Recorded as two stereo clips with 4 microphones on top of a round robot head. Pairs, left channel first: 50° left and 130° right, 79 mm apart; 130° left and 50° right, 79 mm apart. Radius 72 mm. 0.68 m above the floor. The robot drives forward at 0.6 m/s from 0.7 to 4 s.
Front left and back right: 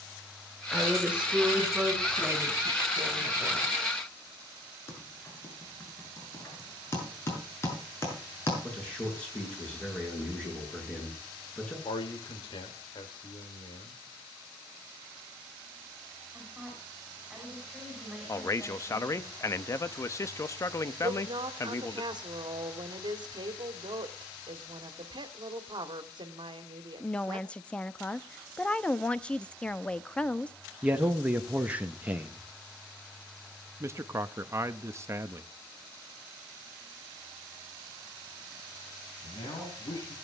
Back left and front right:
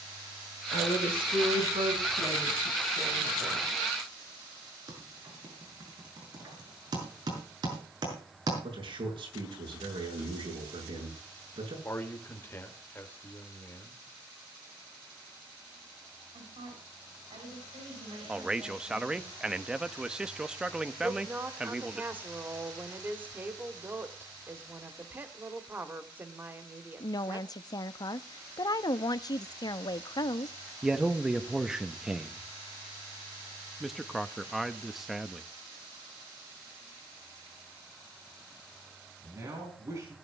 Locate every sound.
0.7 s a woman speaking: 45° right, 4 m; by 3.8 s 70° right, 3 m
4.9 s typing on a keyboard: 10° right, 6.5 m
8.6 s a man speaking: 30° right, 8 m
11.8 s a man speaking: 70° left, 2.5 m
16.3 s a woman speaking: 45° right, 7.5 m
18.3 s a man speaking: 25° left, 0.9 m
21.0 s a woman speaking: 115° right, 1.9 m
27.0 s a woman speaking: 120° left, 0.7 m
30.8 s a man speaking: 115° right, 1.2 m
33.8 s a man speaking: 135° right, 0.7 m
39.2 s a man speaking: 10° left, 6 m